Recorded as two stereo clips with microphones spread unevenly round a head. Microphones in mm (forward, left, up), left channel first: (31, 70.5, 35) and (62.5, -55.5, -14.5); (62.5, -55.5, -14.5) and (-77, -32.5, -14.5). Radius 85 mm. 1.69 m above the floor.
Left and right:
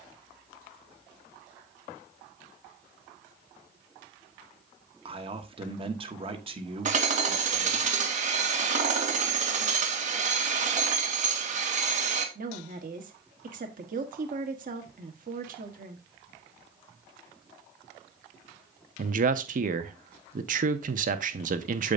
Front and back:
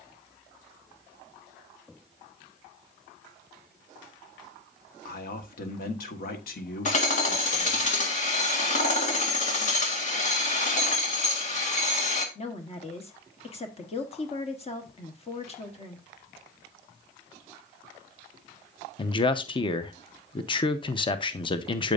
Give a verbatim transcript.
I often meant to write to you. No one, that is, except the guilty bird itself and the four children. And just here, the true conceptions of interest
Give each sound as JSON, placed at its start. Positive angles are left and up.
{"t": 5.0, "sound": "a man speaking", "azimuth_deg": -25, "distance_m": 1.5}
{"t": 6.8, "sound": "hammering", "azimuth_deg": -40, "distance_m": 1.8}
{"t": 12.3, "sound": "a woman speaking", "azimuth_deg": -55, "distance_m": 1.4}
{"t": 19.0, "sound": "a man speaking", "azimuth_deg": -50, "distance_m": 0.8}